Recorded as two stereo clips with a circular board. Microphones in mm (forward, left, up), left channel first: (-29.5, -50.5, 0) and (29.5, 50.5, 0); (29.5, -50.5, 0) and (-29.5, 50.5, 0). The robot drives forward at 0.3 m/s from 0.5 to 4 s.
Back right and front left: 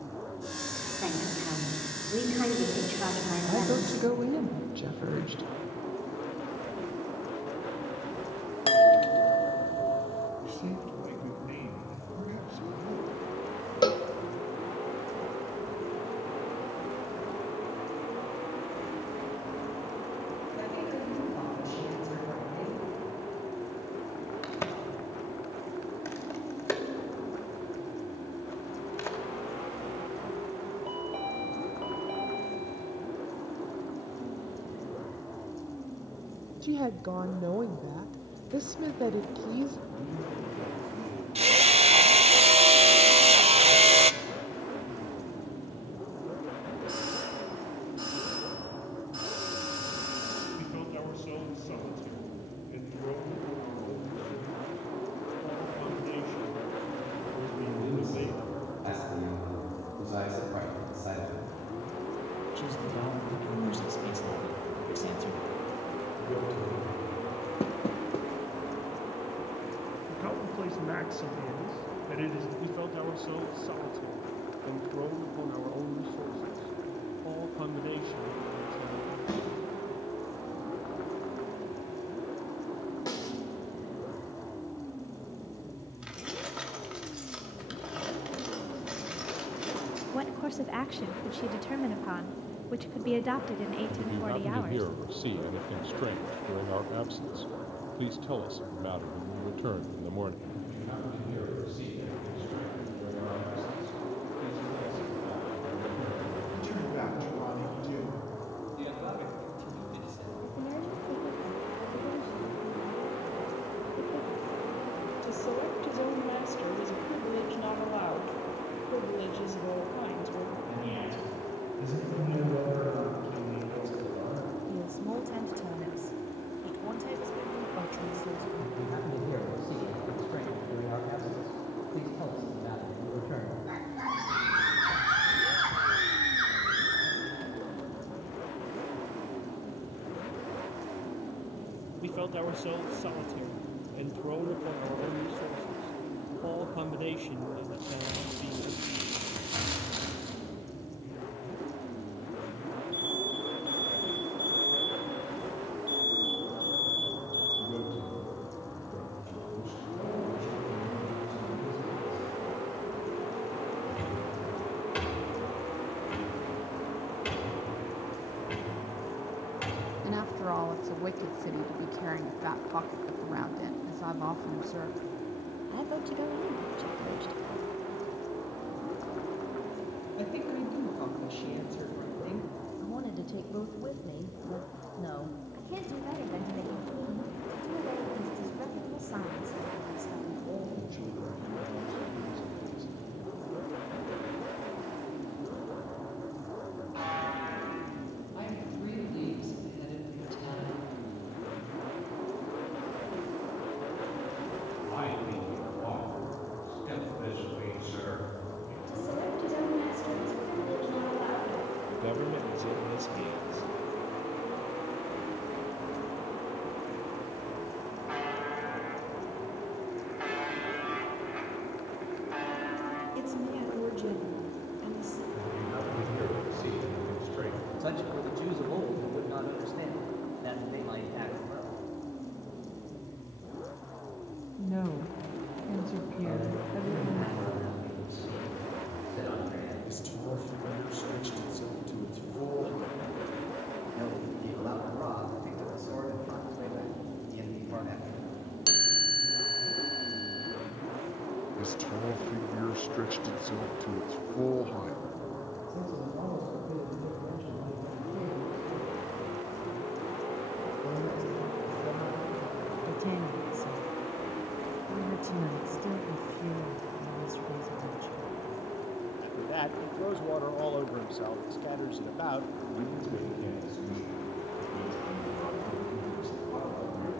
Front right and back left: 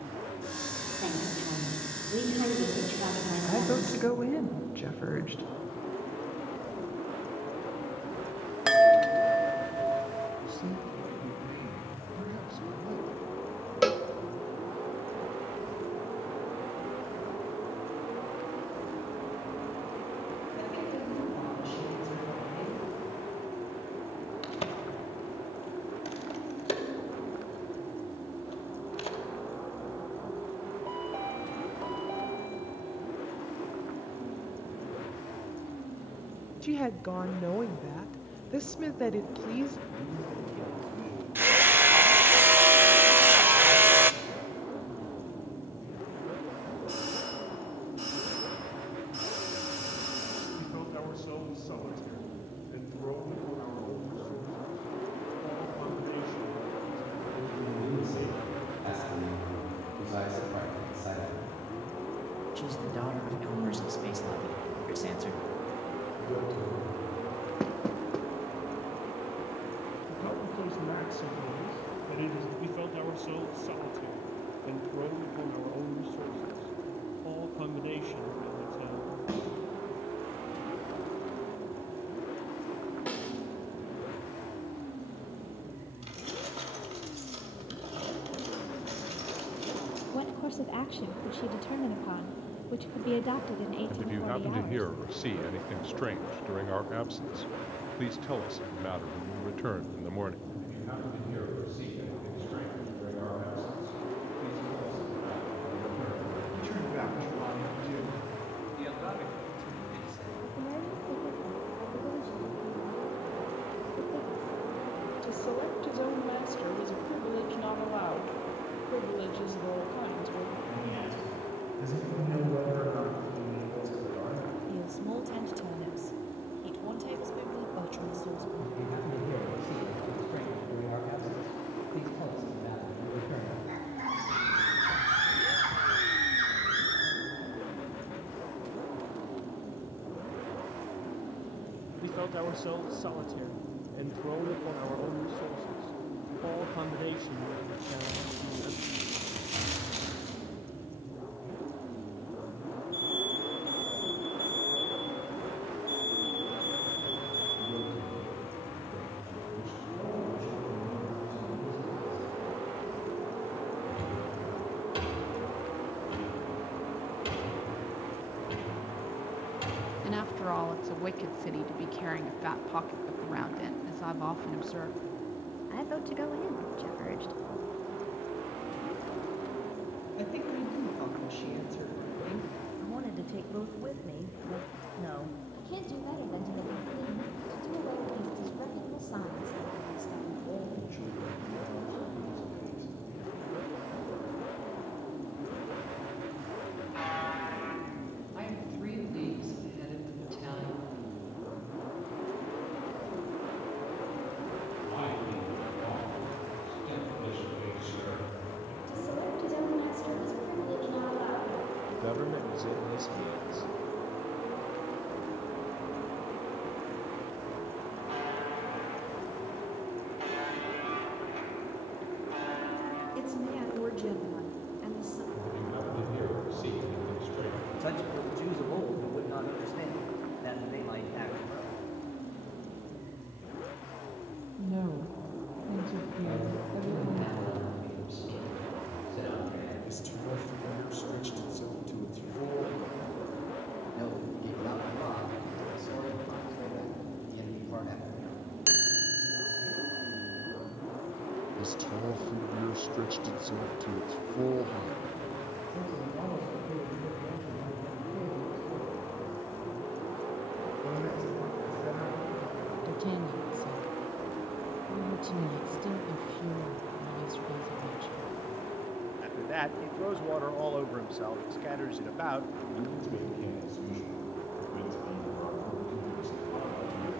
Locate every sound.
1.0 s a woman speaking: 135° left, 3.5 m; by 4.0 s 145° left, 4.5 m
3.4 s a woman speaking: 10° left, 1.4 m; by 5.5 s 15° left, 1.3 m
8.7 s a chime: 155° right, 0.7 m
10.4 s a man speaking: 70° left, 2 m
13.8 s a cowbell: 150° right, 0.7 m
20.6 s a woman speaking: 60° right, 8.5 m
24.4 s a crack: 55° right, 1.8 m
30.9 s a chime: 50° left, 2.5 m
36.6 s a woman speaking: 20° left, 0.6 m
39.9 s a man speaking: 40° left, 9.5 m
41.4 s hammering: 50° left, 0.5 m
46.9 s a doorbell: 105° left, 5 m
50.6 s a man speaking: 115° right, 2.5 m
57.3 s a man speaking: 90° left, 3.5 m
62.5 s a man speaking: 150° right, 2.5 m
66.2 s a man speaking: 110° right, 4.5 m
67.6 s knocking: 145° right, 1.1 m
70.1 s a man speaking: 25° right, 1.9 m
72.6 s a man speaking: 105° left, 0.9 m
79.3 s a thud: 175° right, 5.5 m
83.1 s a snare drum: 125° right, 1.5 m
86.0 s keys jangling: 140° left, 2.5 m
90.1 s a woman speaking: 30° right, 0.5 m
93.9 s a man speaking: 35° left, 0.6 m
100.5 s a man speaking: 55° left, 8.5 m
106.5 s a man speaking: 165° right, 3.5 m
108.8 s a man speaking: 40° left, 4 m
110.4 s a woman speaking: 130° right, 0.9 m
115.2 s a woman speaking: 100° right, 1.4 m
120.7 s a man speaking: 55° left, 7.5 m
124.7 s a woman speaking: 130° left, 1.2 m
128.6 s a man speaking: 75° right, 1.9 m
133.7 s a scream: 115° left, 1.6 m
142.0 s a man speaking: 75° left, 0.5 m
147.7 s a crack: 105° left, 3 m
152.9 s an alarm: 170° right, 8 m
157.6 s a man speaking: 175° left, 2.5 m
159.9 s a man speaking: 130° right, 10 m
163.9 s a cupboard door: 160° left, 4.5 m
170.0 s a woman speaking: 25° left, 0.5 m
175.7 s a woman speaking: 20° left, 0.7 m
180.2 s a woman speaking: 85° right, 2.5 m
182.8 s a woman speaking: 170° right, 1.4 m
185.5 s a woman speaking: 10° right, 2 m
190.4 s a man speaking: 10° left, 3.5 m
196.9 s a buzzer: 20° left, 9.5 m
198.3 s a woman speaking: 160° right, 4.5 m
204.8 s a man speaking: 50° right, 10 m
208.9 s a woman speaking: 95° right, 5.5 m
211.9 s a man speaking: 70° left, 1.3 m
218.1 s a buzzer: 140° left, 3.5 m
223.2 s a woman speaking: 40° left, 2 m
225.3 s a man speaking: 125° left, 5 m
227.8 s a man speaking: 5° left, 2.5 m
234.6 s a woman speaking: 160° left, 1.1 m
236.2 s a man speaking: 55° right, 6.5 m
239.8 s a man speaking: 85° right, 2 m
243.9 s a man speaking: 5° right, 4 m
248.7 s a chime: 170° right, 0.8 m
251.6 s a man speaking: 160° left, 0.5 m
255.7 s a man speaking: 45° left, 2.5 m
260.8 s a man speaking: 160° right, 9 m
262.9 s a woman speaking: 120° left, 0.8 m
269.2 s a man speaking: 160° right, 0.5 m
272.7 s a man speaking: 80° right, 3.5 m